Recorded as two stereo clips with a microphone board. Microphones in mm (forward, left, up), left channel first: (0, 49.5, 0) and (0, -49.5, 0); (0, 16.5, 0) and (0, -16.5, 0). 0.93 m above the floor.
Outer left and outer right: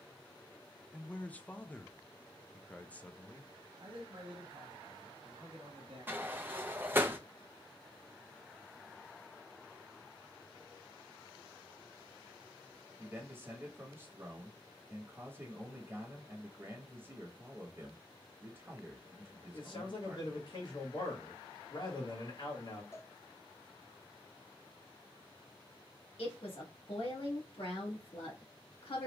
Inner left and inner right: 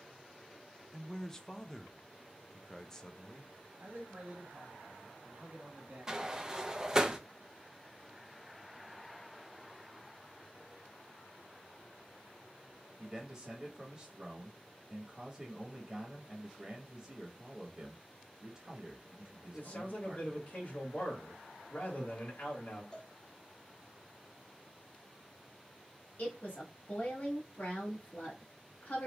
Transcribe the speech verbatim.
And where is Father? He cried suddenly. I lit my little pipe and hung it on the deck. He then descended from his throne, and causing only Ghanem and the Grand Vizier follow him, retired into his It sounds like apartment. A bit of occasional barter, rather than an out-and-out. It was a boiling brown flood, covered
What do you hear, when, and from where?
0.9 s a man speaking: 15° left (ahead or behind), 0.5 m
3.8 s a man speaking: 60° right (ahead or behind), 1.1 m
6.1 s a sliding door: 20° right (ahead or behind), 0.5 m
13.0 s a man speaking: 25° right (ahead or behind), 1.0 m
19.5 s a man speaking: 60° left (ahead or behind), 1.7 m
22.9 s a cowbell: 30° left (ahead or behind), 0.5 m
26.2 s a woman speaking: 75° left (ahead or behind), 1.7 m